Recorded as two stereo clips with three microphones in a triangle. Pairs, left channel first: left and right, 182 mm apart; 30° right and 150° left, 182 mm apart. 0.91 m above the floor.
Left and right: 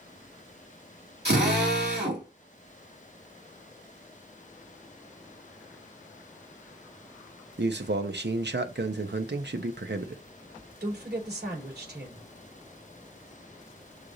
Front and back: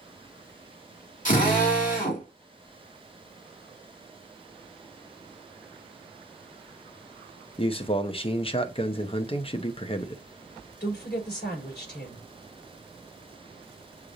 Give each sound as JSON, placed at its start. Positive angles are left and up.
{"t": 1.2, "sound": "a drill", "azimuth_deg": -70, "distance_m": 2.5}
{"t": 7.6, "sound": "a man speaking", "azimuth_deg": -90, "distance_m": 0.7}
{"t": 10.8, "sound": "a woman speaking", "azimuth_deg": -60, "distance_m": 3.0}